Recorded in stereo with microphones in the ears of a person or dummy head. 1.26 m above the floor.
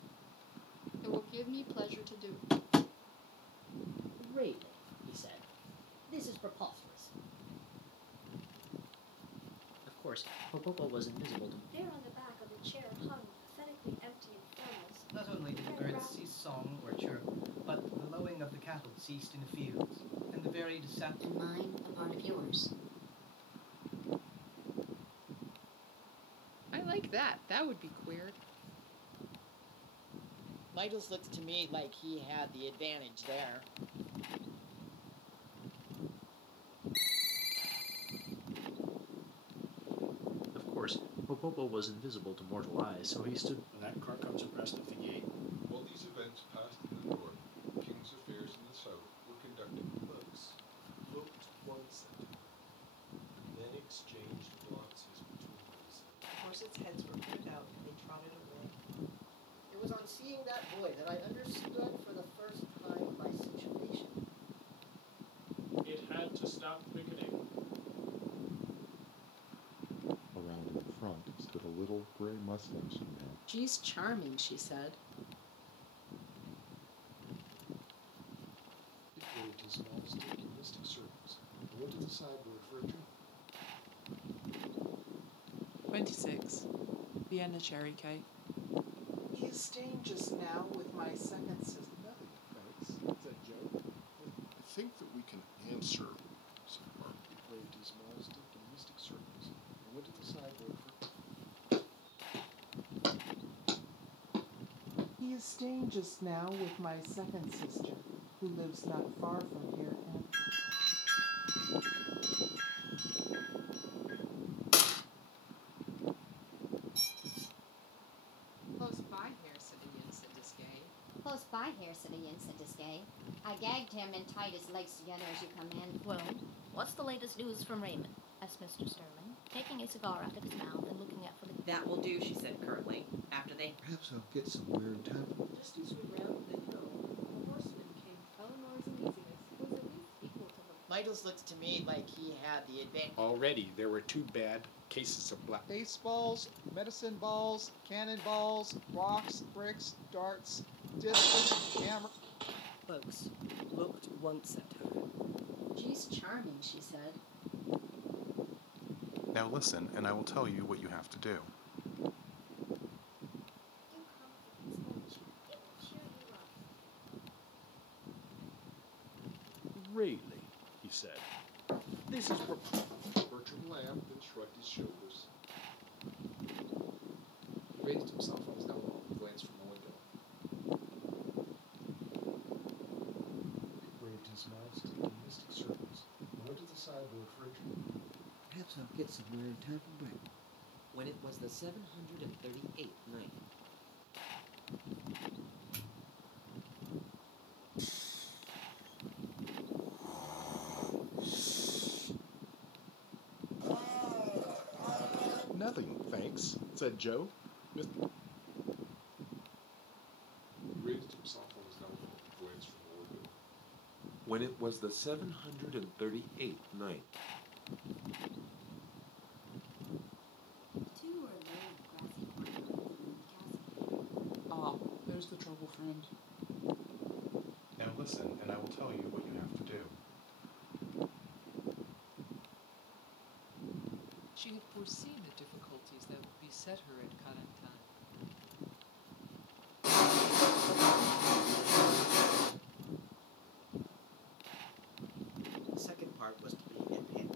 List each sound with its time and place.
1.0 s a woman speaking: 15° left (ahead or behind), 1.8 m
2.5 s tapping: 10° left (ahead or behind), 0.5 m
4.2 s a man speaking: 35° right (ahead or behind), 0.8 m
9.9 s a man speaking: 50° left (ahead or behind), 0.9 m
11.7 s a woman speaking: 70° right (ahead or behind), 3.5 m
15.1 s a man speaking: 15° right (ahead or behind), 3 m
21.2 s a woman speaking: 70° right (ahead or behind), 5 m
26.7 s a woman speaking: 35° right (ahead or behind), 0.5 m
30.7 s a woman speaking: 20° right (ahead or behind), 0.5 m
37.0 s a ringtone: centre (ahead or behind), 1.0 m
40.5 s a man speaking: 10° right (ahead or behind), 0.6 m
43.7 s a man speaking: 85° right, 3 m
45.7 s a man speaking: 25° right (ahead or behind), 2.5 m
50.1 s a man speaking: 65° right (ahead or behind), 4.5 m
56.3 s a woman speaking: 45° right (ahead or behind), 3.5 m
59.7 s a man speaking: 65° right (ahead or behind), 4.5 m
65.8 s a woman speaking: 25° right (ahead or behind), 4 m
70.3 s a man speaking: 40° left (ahead or behind), 0.6 m
73.5 s a woman speaking: 70° left (ahead or behind), 1.3 m
79.2 s a man speaking: 45° right (ahead or behind), 3 m
85.9 s a woman speaking: 65° left (ahead or behind), 0.7 m
89.3 s a woman speaking: 25° right (ahead or behind), 3.5 m
92.0 s a man speaking: 10° right (ahead or behind), 0.7 m
94.6 s a man speaking: 70° left (ahead or behind), 1.0 m
97.3 s a man speaking: 10° right (ahead or behind), 1.5 m
101.0 s footsteps: 40° right (ahead or behind), 1.7 m; by 105.1 s 35° right (ahead or behind), 3 m
105.2 s a woman speaking: 30° right (ahead or behind), 0.8 m
110.3 s a doorbell: 25° right (ahead or behind), 2.5 m
114.7 s a gunshot: 85° left, 1.8 m
117.0 s a squeak: 40° right (ahead or behind), 3 m
118.8 s a woman speaking: 75° left (ahead or behind), 1.3 m
121.2 s a woman speaking: 30° left (ahead or behind), 0.9 m
126.0 s a woman speaking: centre (ahead or behind), 1.2 m
131.6 s a woman speaking: 45° right (ahead or behind), 1.1 m
133.8 s a man speaking: 65° right (ahead or behind), 0.6 m
135.5 s a woman speaking: 85° right, 3 m
138.4 s a woman speaking: 20° left (ahead or behind), 1.7 m
140.9 s a woman speaking: 55° right (ahead or behind), 1.3 m
143.2 s a man speaking: 70° left (ahead or behind), 0.9 m
145.7 s a woman speaking: 30° left (ahead or behind), 0.7 m
151.1 s breaking glass: 35° right (ahead or behind), 0.6 m
152.9 s a man speaking: 55° left (ahead or behind), 0.5 m
155.8 s a woman speaking: 70° right (ahead or behind), 2.5 m
159.3 s a man speaking: 75° left (ahead or behind), 0.6 m
163.9 s a woman speaking: 30° right (ahead or behind), 4.5 m
169.8 s a man speaking: 15° left (ahead or behind), 0.5 m
171.7 s running footsteps: 30° right (ahead or behind), 4 m
173.3 s a man speaking: 45° right (ahead or behind), 3.5 m
177.8 s a man speaking: 35° right (ahead or behind), 1.7 m
183.8 s a man speaking: 25° right (ahead or behind), 5 m
188.5 s a man speaking: 40° right (ahead or behind), 0.6 m
190.9 s a man speaking: 50° right (ahead or behind), 0.7 m
195.7 s a pop: 55° right (ahead or behind), 1.4 m
197.8 s snoring: 25° left (ahead or behind), 0.9 m
203.6 s a blender: 30° right (ahead or behind), 2.5 m
205.5 s a man speaking: 40° left (ahead or behind), 0.7 m
210.7 s a man speaking: 35° right (ahead or behind), 3.5 m
214.3 s a man speaking: 20° right (ahead or behind), 1.2 m
220.9 s a woman speaking: 85° left, 2.5 m
224.5 s a woman speaking: 35° left (ahead or behind), 1.2 m
227.8 s a man speaking: 30° right (ahead or behind), 2.5 m
234.4 s a woman speaking: 70° left (ahead or behind), 1.0 m
239.8 s sawing: 55° left (ahead or behind), 1.4 m
245.7 s a man speaking: 70° right (ahead or behind), 1.6 m